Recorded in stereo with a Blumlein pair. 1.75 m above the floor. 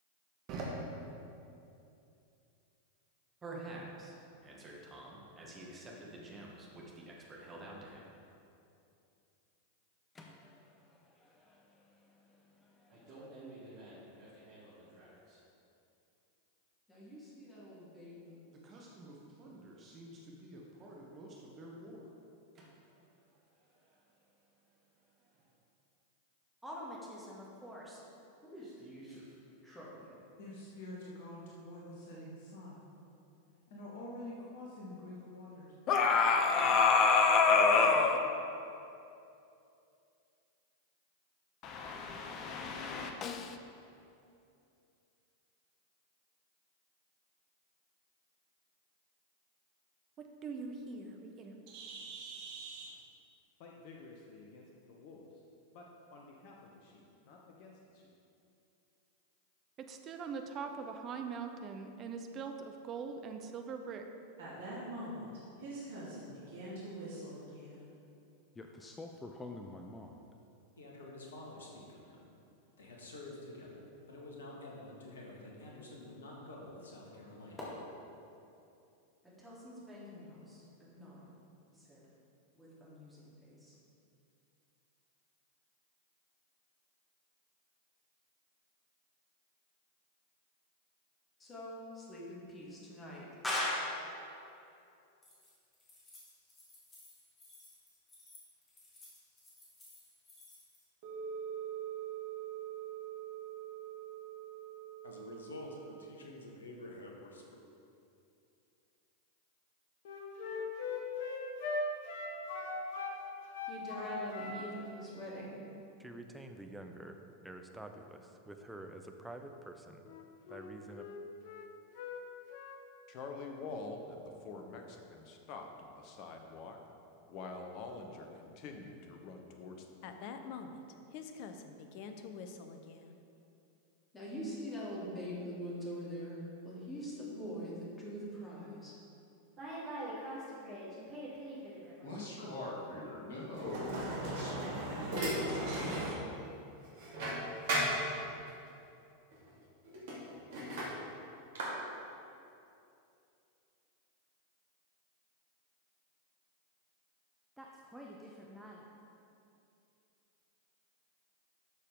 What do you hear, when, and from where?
0.5 s a door slam: 40° right, 1.6 m
3.4 s a man speaking: 20° right, 2 m
10.2 s a microwave: 15° left, 1.2 m
12.9 s a man speaking: 40° right, 2.5 m
16.9 s a woman speaking: 10° left, 3.5 m
18.5 s a man speaking: 25° right, 1.3 m
22.6 s a microwave: 30° right, 1.8 m
26.6 s a woman speaking: 5° right, 2 m
28.4 s a man speaking: 5° left, 2.5 m
30.4 s a woman speaking: 55° left, 1.5 m
35.9 s a scream: 35° left, 1.0 m
41.6 s a bird: 35° left, 0.9 m
43.2 s a snare drum: 30° left, 0.5 m
50.2 s a woman speaking: 30° right, 1.0 m
51.7 s a bird: 45° right, 0.9 m
53.6 s a man speaking: 50° left, 0.9 m
59.8 s a woman speaking: 30° right, 0.7 m
64.4 s a woman speaking: 60° right, 2.5 m
68.5 s a man speaking: 10° left, 0.6 m
70.8 s a man speaking: 65° left, 1.9 m
77.6 s a splash: 15° left, 2 m
79.2 s a woman speaking: 5° right, 3.5 m
91.4 s a woman speaking: 20° left, 2.5 m
93.4 s a clap: 10° left, 1.8 m
95.2 s keys jangling: 20° left, 2.5 m
101.0 s a bell: 50° right, 1.9 m
105.0 s a man speaking: 70° left, 1.4 m
110.0 s a flute: 50° left, 1.3 m
113.7 s a woman speaking: 20° left, 3 m
116.0 s a man speaking: 5° right, 0.7 m
120.0 s a flute: 50° left, 0.7 m
123.1 s a man speaking: 40° left, 1.1 m
130.0 s a woman speaking: 45° left, 0.8 m
134.1 s a woman speaking: 15° left, 3 m
139.6 s a woman speaking: 30° right, 3.5 m
142.0 s a man speaking: 60° left, 3 m
143.5 s an explosion: 50° right, 1.7 m
145.1 s dishes clattering: 55° right, 2.5 m
151.6 s a clap: 65° right, 1.5 m
157.6 s a woman speaking: 5° right, 0.9 m